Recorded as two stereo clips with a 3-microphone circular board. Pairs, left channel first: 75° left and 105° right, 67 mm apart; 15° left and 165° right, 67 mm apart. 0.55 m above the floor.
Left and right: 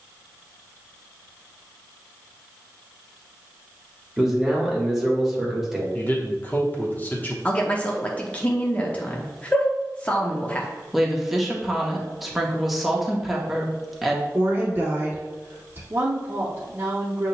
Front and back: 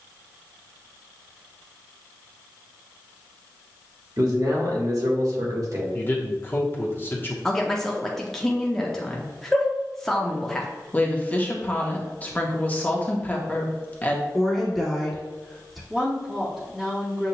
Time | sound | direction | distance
4.2 | a man speaking | 170° left | 1.4 m
5.9 | a man speaking | 40° left | 0.9 m
7.5 | a woman speaking | 85° left | 0.6 m
10.9 | a woman speaking | 20° right | 0.8 m
14.3 | a woman speaking | 70° right | 1.5 m
15.9 | a woman speaking | 75° right | 0.8 m